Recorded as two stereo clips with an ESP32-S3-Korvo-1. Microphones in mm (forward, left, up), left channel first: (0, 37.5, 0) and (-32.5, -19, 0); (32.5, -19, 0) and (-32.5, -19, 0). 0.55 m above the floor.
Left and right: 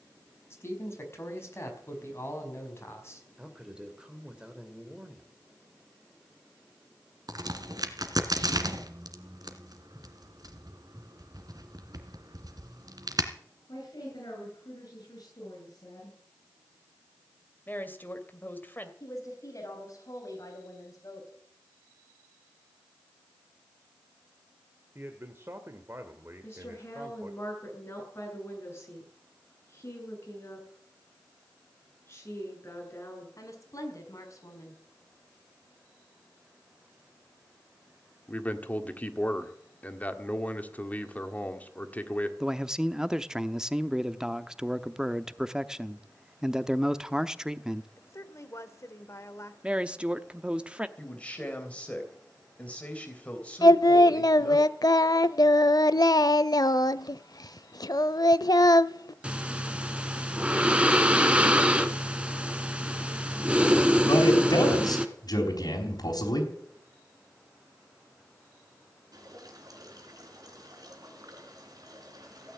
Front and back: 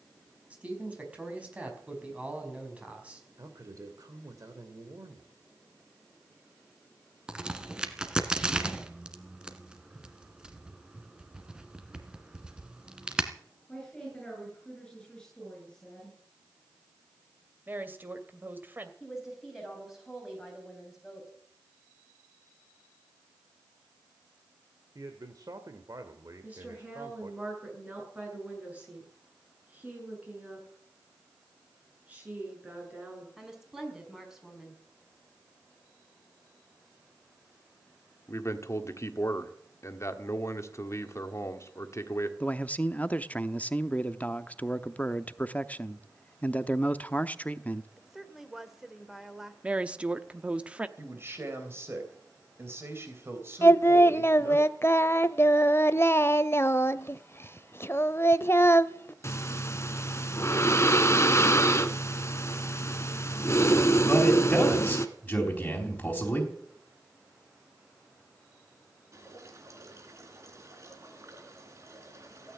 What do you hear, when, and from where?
0.5 s a man speaking: 110° left, 4.5 m
3.4 s a man speaking: 165° left, 2.5 m
7.3 s a crack: 105° right, 1.6 m
13.7 s a woman speaking: 75° left, 7.5 m
17.7 s a woman speaking: 120° left, 2 m
19.0 s a woman speaking: 95° left, 4.5 m
24.9 s a man speaking: 170° right, 1.5 m
26.4 s a woman speaking: 110° left, 8.5 m
33.4 s a woman speaking: 95° left, 5 m
38.3 s a man speaking: 5° left, 1.5 m
42.4 s a man speaking: 45° right, 0.7 m
48.0 s a woman speaking: 95° left, 1.9 m
49.6 s a woman speaking: 160° right, 0.8 m
51.0 s a man speaking: 130° left, 3 m
53.6 s singing: 50° left, 0.6 m
59.2 s breathing: 50° right, 1.2 m
64.1 s a man speaking: 65° left, 4 m
69.1 s dripping: 140° right, 4 m